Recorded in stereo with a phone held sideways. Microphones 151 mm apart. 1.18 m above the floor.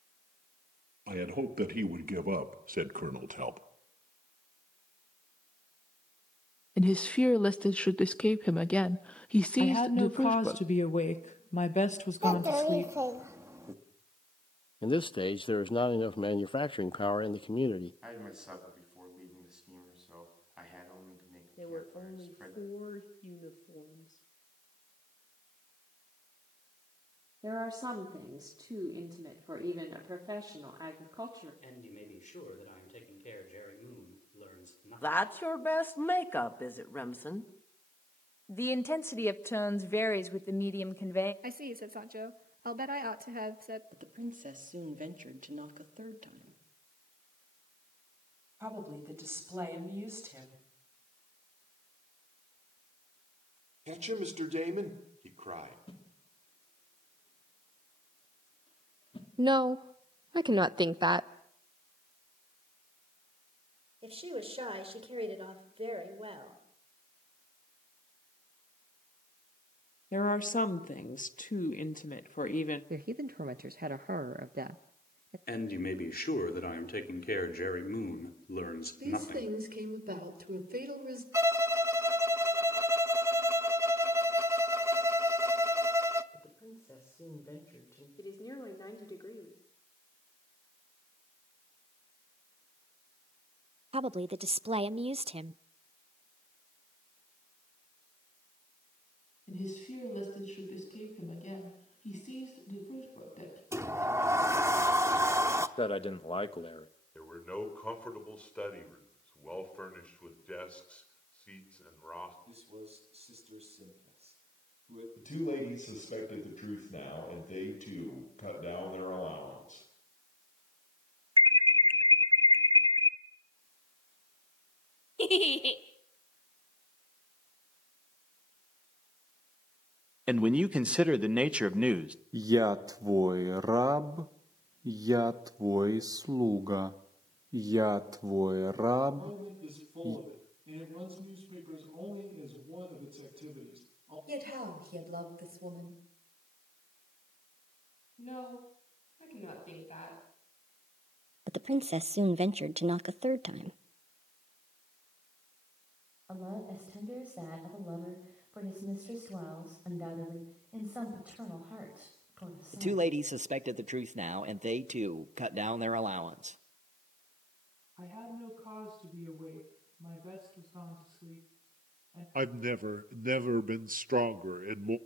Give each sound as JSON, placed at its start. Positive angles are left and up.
{"t": 1.1, "sound": "a man speaking", "side_deg": -80, "distance_m": 2.0}
{"t": 6.8, "sound": "a woman speaking", "side_deg": 10, "distance_m": 0.6}
{"t": 9.6, "sound": "a woman speaking", "side_deg": 50, "distance_m": 1.2}
{"t": 12.2, "sound": "a child speaking", "side_deg": -20, "distance_m": 1.7}
{"t": 14.8, "sound": "a man speaking", "side_deg": 35, "distance_m": 0.5}
{"t": 18.0, "sound": "a man speaking", "side_deg": -5, "distance_m": 9.0}
{"t": 21.6, "sound": "a woman speaking", "side_deg": 55, "distance_m": 1.7}
{"t": 27.4, "sound": "a woman speaking", "side_deg": -25, "distance_m": 3.0}
{"t": 31.6, "sound": "a man speaking", "side_deg": 55, "distance_m": 5.0}
{"t": 35.0, "sound": "a woman speaking", "side_deg": 15, "distance_m": 1.6}
{"t": 38.5, "sound": "a woman speaking", "side_deg": 15, "distance_m": 1.2}
{"t": 41.4, "sound": "a woman speaking", "side_deg": -75, "distance_m": 1.4}
{"t": 43.9, "sound": "a woman speaking", "side_deg": -60, "distance_m": 2.5}
{"t": 48.6, "sound": "a woman speaking", "side_deg": -15, "distance_m": 8.5}
{"t": 53.9, "sound": "a man speaking", "side_deg": -50, "distance_m": 3.5}
{"t": 55.9, "sound": "a whoosh", "side_deg": 40, "distance_m": 3.0}
{"t": 59.4, "sound": "a woman speaking", "side_deg": -30, "distance_m": 0.7}
{"t": 64.0, "sound": "a woman speaking", "side_deg": -40, "distance_m": 4.0}
{"t": 70.1, "sound": "a woman speaking", "side_deg": 60, "distance_m": 1.3}
{"t": 72.9, "sound": "a man speaking", "side_deg": -80, "distance_m": 0.7}
{"t": 75.5, "sound": "a man speaking", "side_deg": 85, "distance_m": 3.0}
{"t": 79.0, "sound": "a woman speaking", "side_deg": -90, "distance_m": 4.0}
{"t": 81.3, "sound": "a violin", "side_deg": -20, "distance_m": 0.9}
{"t": 86.3, "sound": "a woman speaking", "side_deg": 20, "distance_m": 4.0}
{"t": 88.2, "sound": "a woman speaking", "side_deg": 25, "distance_m": 3.0}
{"t": 93.9, "sound": "a woman speaking", "side_deg": -40, "distance_m": 0.5}
{"t": 99.5, "sound": "a woman speaking", "side_deg": 50, "distance_m": 9.0}
{"t": 103.7, "sound": "a sliding door", "side_deg": -20, "distance_m": 0.9}
{"t": 105.8, "sound": "a man speaking", "side_deg": 40, "distance_m": 1.3}
{"t": 107.2, "sound": "a man speaking", "side_deg": 10, "distance_m": 5.5}
{"t": 112.5, "sound": "a man speaking", "side_deg": -45, "distance_m": 7.0}
{"t": 115.2, "sound": "a man speaking", "side_deg": 55, "distance_m": 5.0}
{"t": 121.4, "sound": "an alarm", "side_deg": -35, "distance_m": 0.9}
{"t": 125.2, "sound": "a giggle", "side_deg": 45, "distance_m": 1.1}
{"t": 130.3, "sound": "a man speaking", "side_deg": -5, "distance_m": 0.9}
{"t": 132.3, "sound": "a man speaking", "side_deg": -25, "distance_m": 1.1}
{"t": 139.2, "sound": "a man speaking", "side_deg": -35, "distance_m": 8.5}
{"t": 144.3, "sound": "a woman speaking", "side_deg": -85, "distance_m": 7.0}
{"t": 148.2, "sound": "a woman speaking", "side_deg": 50, "distance_m": 9.5}
{"t": 151.5, "sound": "a woman speaking", "side_deg": -45, "distance_m": 0.6}
{"t": 156.3, "sound": "a woman speaking", "side_deg": -10, "distance_m": 5.5}
{"t": 162.7, "sound": "a man speaking", "side_deg": -50, "distance_m": 0.8}
{"t": 168.0, "sound": "a woman speaking", "side_deg": -20, "distance_m": 9.0}
{"t": 172.3, "sound": "a man speaking", "side_deg": -65, "distance_m": 0.9}